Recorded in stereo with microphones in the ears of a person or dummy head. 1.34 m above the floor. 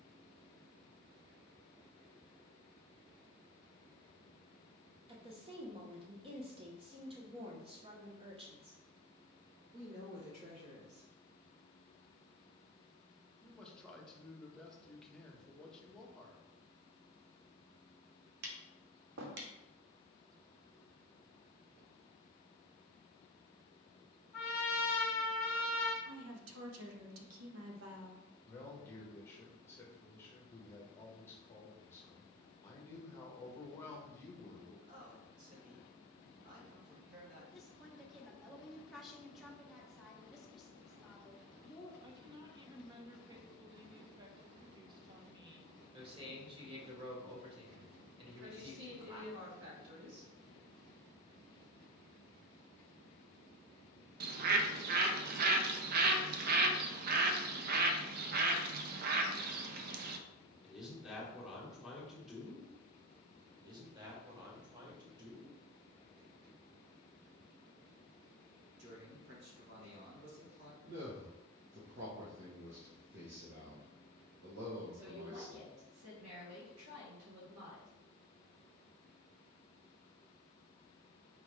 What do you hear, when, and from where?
5.1 s a woman speaking: 25° right (ahead or behind), 0.9 m
9.7 s a woman speaking: 40° right (ahead or behind), 2 m
13.4 s a man speaking: 5° left (ahead or behind), 0.9 m
18.4 s tapping: 55° right (ahead or behind), 0.8 m
24.3 s a trumpet: 5° right (ahead or behind), 1.4 m
26.1 s a woman speaking: 85° right, 0.9 m
28.5 s a man speaking: 20° left (ahead or behind), 1.1 m
34.9 s a man speaking: 55° right (ahead or behind), 2 m
37.5 s a woman speaking: centre (ahead or behind), 1.1 m
42.0 s a woman speaking: 30° right (ahead or behind), 0.8 m
45.9 s a man speaking: 35° right (ahead or behind), 1.4 m
48.4 s a woman speaking: 80° right, 2.5 m
54.2 s a bird: 55° right (ahead or behind), 0.5 m
60.6 s a man speaking: 5° right (ahead or behind), 1.2 m
63.5 s a man speaking: 15° right (ahead or behind), 1.1 m
68.8 s a man speaking: 60° right (ahead or behind), 1.7 m
70.8 s a man speaking: 50° right (ahead or behind), 1.1 m
74.9 s a woman speaking: 80° right, 1.8 m